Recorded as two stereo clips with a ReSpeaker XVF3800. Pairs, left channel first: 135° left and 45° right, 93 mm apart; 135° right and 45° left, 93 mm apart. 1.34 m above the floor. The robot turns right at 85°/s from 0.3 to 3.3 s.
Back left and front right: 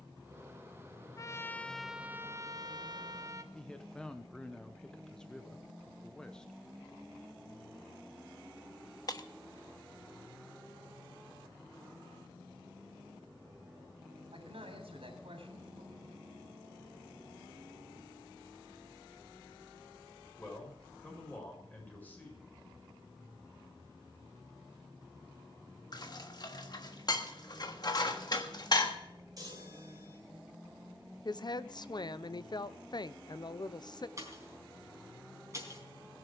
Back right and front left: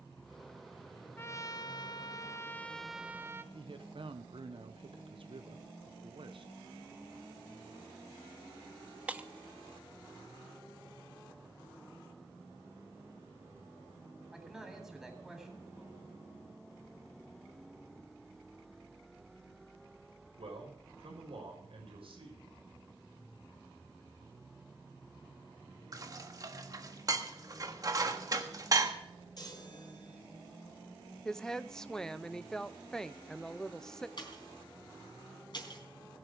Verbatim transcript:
He had found Bruno Hiccups River off the west. I cannot answer that question. Well, come along and you'll see. His head swam and he felt faint and a little sick.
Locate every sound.
1.2 s a trumpet: 170° left, 0.6 m; by 3.4 s 10° right, 0.6 m
3.5 s a man speaking: 55° left, 0.9 m
9.1 s breaking glass: 115° left, 0.8 m
14.3 s a man speaking: 45° right, 3.5 m
20.4 s a man speaking: 60° left, 6.5 m
25.9 s dishes clattering: 95° left, 1.4 m
29.4 s a chime: 90° right, 3.5 m
31.2 s a woman speaking: 140° left, 0.6 m
34.2 s a pop: 100° right, 3.5 m